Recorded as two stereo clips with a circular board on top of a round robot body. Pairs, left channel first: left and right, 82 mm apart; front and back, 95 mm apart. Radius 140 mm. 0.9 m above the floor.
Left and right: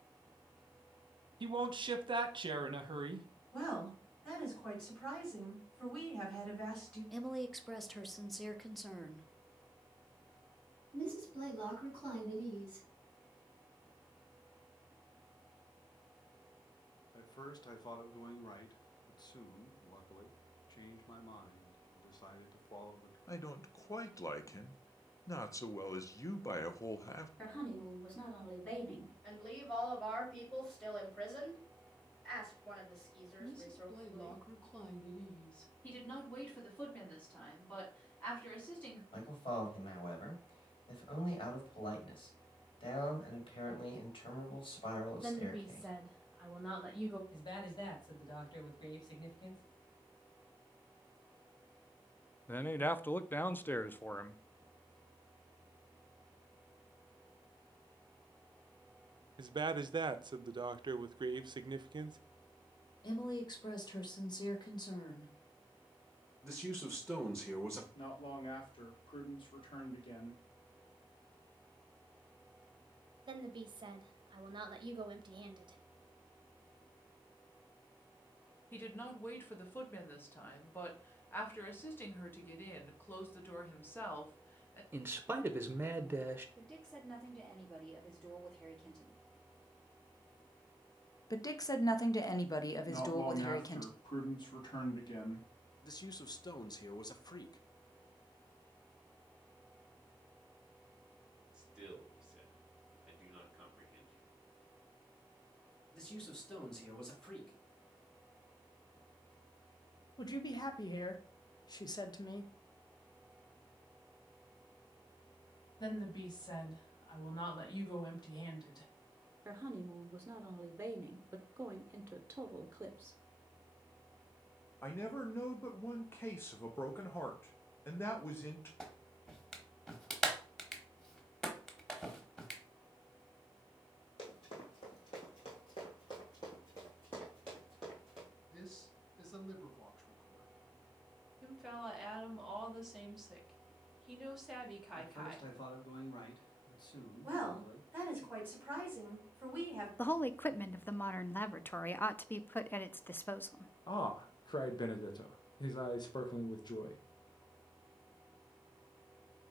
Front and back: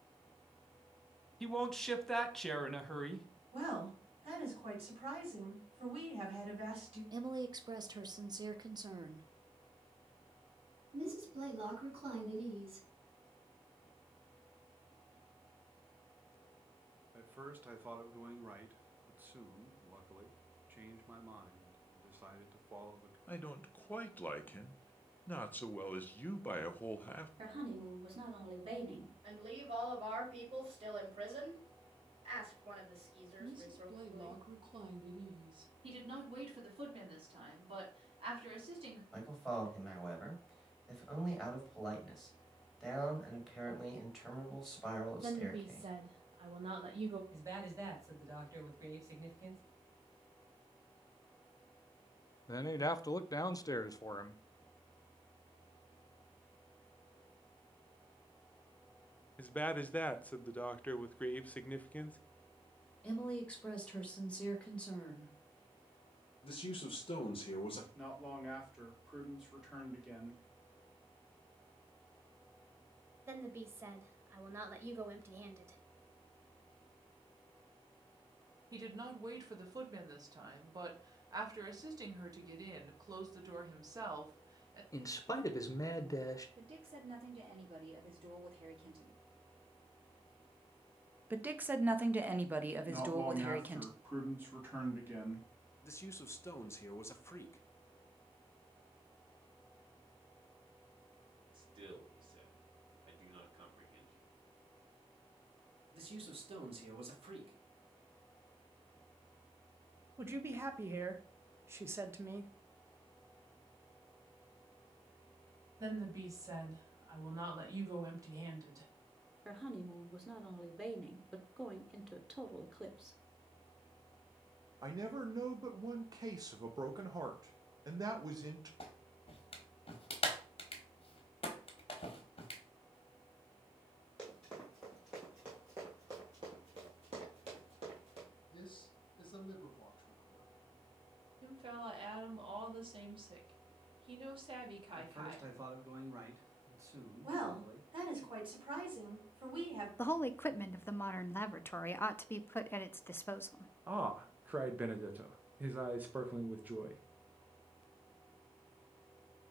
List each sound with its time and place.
1.4 s a man speaking: 85° right, 0.8 m
3.5 s a woman speaking: 170° left, 2.5 m
7.1 s a woman speaking: straight behind, 0.8 m
10.9 s a woman speaking: 175° left, 2.5 m
17.1 s a man speaking: 110° left, 0.9 m
23.3 s a man speaking: 65° left, 0.7 m
27.4 s a woman speaking: 165° left, 2.5 m
29.2 s a woman speaking: 175° left, 2.5 m
33.4 s a woman speaking: 165° left, 1.1 m
35.8 s a woman speaking: 165° left, 2.5 m
39.1 s a man speaking: 90° left, 2 m
45.2 s a woman speaking: 175° right, 0.7 m
47.3 s a man speaking: 125° left, 1.8 m
52.5 s a man speaking: 30° left, 0.5 m
59.4 s a man speaking: 75° right, 0.5 m
63.0 s a woman speaking: 75° left, 1.7 m
66.4 s a man speaking: 5° left, 0.8 m
67.9 s a man speaking: 95° left, 1.7 m
73.3 s a woman speaking: 115° right, 0.9 m
78.7 s a woman speaking: 145° left, 1.2 m
84.9 s a man speaking: 35° right, 0.7 m
86.5 s a woman speaking: 175° left, 2 m
91.3 s a woman speaking: 115° left, 0.7 m
92.9 s a man speaking: 110° left, 2.0 m
95.8 s a man speaking: 60° left, 0.7 m
101.5 s a man speaking: 170° right, 1.6 m
105.9 s a man speaking: 170° left, 1.8 m
110.2 s a man speaking: 115° left, 0.9 m
115.8 s a woman speaking: 125° left, 1.9 m
119.5 s a woman speaking: 95° right, 0.9 m
124.8 s a man speaking: 145° left, 0.7 m
128.8 s a clap: 5° left, 1.1 m
134.2 s running footsteps: 80° left, 1.6 m; by 138.3 s 175° right, 1.6 m
138.5 s a man speaking: 5° left, 1.5 m
141.4 s a woman speaking: 175° right, 1.6 m
144.9 s a man speaking: 120° left, 1.4 m
147.2 s a woman speaking: 155° right, 2 m
150.0 s a woman speaking: 45° left, 0.5 m
153.9 s a man speaking: 110° left, 0.7 m